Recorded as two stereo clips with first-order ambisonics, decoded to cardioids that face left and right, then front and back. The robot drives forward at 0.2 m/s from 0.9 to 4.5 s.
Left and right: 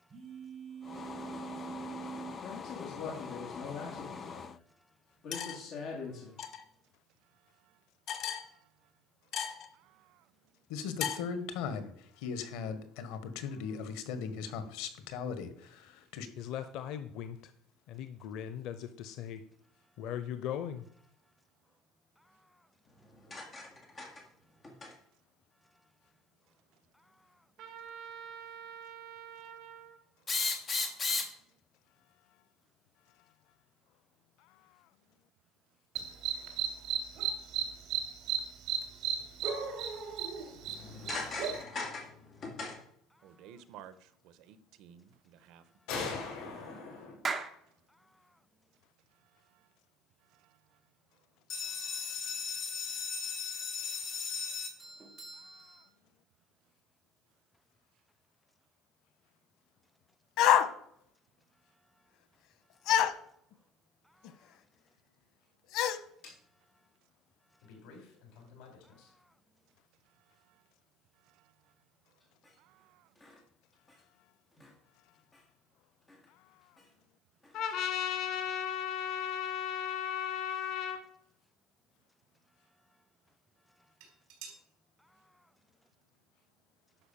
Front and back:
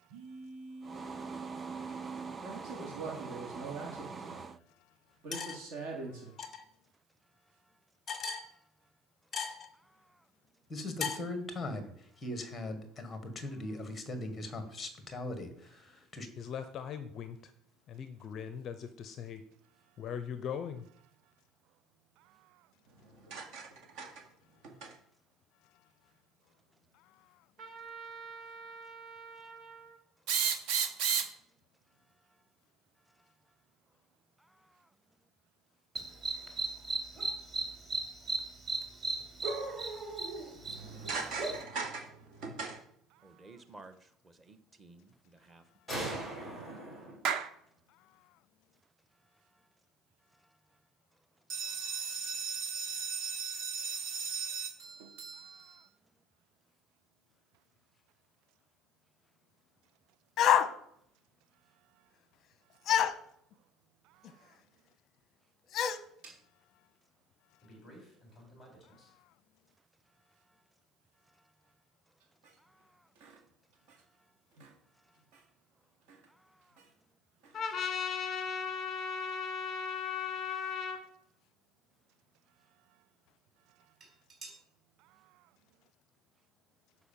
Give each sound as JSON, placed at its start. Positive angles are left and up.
{"t": 0.1, "sound": "a phone buzzing", "azimuth_deg": -160, "distance_m": 4.0}
{"t": 2.4, "sound": "a man speaking", "azimuth_deg": 135, "distance_m": 2.0}
{"t": 5.3, "sound": "cutlery clinking", "azimuth_deg": 55, "distance_m": 1.1}
{"t": 10.7, "sound": "a man speaking", "azimuth_deg": 75, "distance_m": 1.5}
{"t": 16.4, "sound": "a man speaking", "azimuth_deg": 55, "distance_m": 0.6}
{"t": 22.9, "sound": "dishes clattering", "azimuth_deg": 160, "distance_m": 1.8}
{"t": 27.6, "sound": "a trumpet", "azimuth_deg": -125, "distance_m": 1.7}
{"t": 30.3, "sound": "a drill", "azimuth_deg": 160, "distance_m": 1.3}
{"t": 36.0, "sound": "a dog barking", "azimuth_deg": -115, "distance_m": 1.9}
{"t": 40.6, "sound": "dishes clattering", "azimuth_deg": 150, "distance_m": 2.5}
{"t": 43.2, "sound": "a man speaking", "azimuth_deg": -105, "distance_m": 0.8}
{"t": 45.9, "sound": "a gunshot", "azimuth_deg": 95, "distance_m": 6.0}
{"t": 47.2, "sound": "a clap", "azimuth_deg": -155, "distance_m": 0.9}
{"t": 51.5, "sound": "a bell", "azimuth_deg": 140, "distance_m": 1.9}
{"t": 54.8, "sound": "a doorbell", "azimuth_deg": -170, "distance_m": 2.0}
{"t": 60.4, "sound": "a shout", "azimuth_deg": 55, "distance_m": 0.9}
{"t": 66.2, "sound": "a snare drum", "azimuth_deg": 135, "distance_m": 4.0}
{"t": 67.6, "sound": "a man speaking", "azimuth_deg": 85, "distance_m": 4.5}
{"t": 72.2, "sound": "a squeak", "azimuth_deg": 165, "distance_m": 1.8}
{"t": 77.5, "sound": "a trumpet", "azimuth_deg": 60, "distance_m": 1.6}
{"t": 84.0, "sound": "dishes clattering", "azimuth_deg": -115, "distance_m": 4.5}